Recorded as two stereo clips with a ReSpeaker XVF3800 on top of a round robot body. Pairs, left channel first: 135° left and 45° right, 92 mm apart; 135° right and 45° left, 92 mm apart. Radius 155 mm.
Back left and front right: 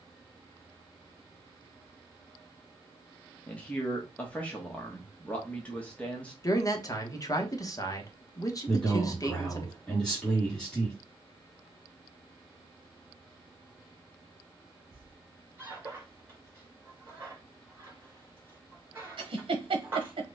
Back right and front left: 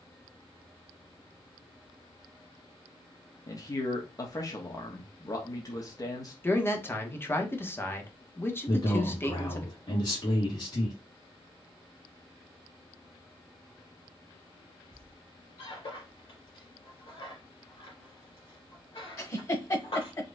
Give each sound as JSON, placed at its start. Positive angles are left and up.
{"t": 3.5, "sound": "a man speaking", "azimuth_deg": -155, "distance_m": 1.2}
{"t": 6.4, "sound": "a man speaking", "azimuth_deg": 170, "distance_m": 1.3}
{"t": 8.7, "sound": "a man speaking", "azimuth_deg": -145, "distance_m": 1.8}
{"t": 14.9, "sound": "a squeak", "azimuth_deg": -115, "distance_m": 2.5}
{"t": 19.2, "sound": "a giggle", "azimuth_deg": -80, "distance_m": 1.1}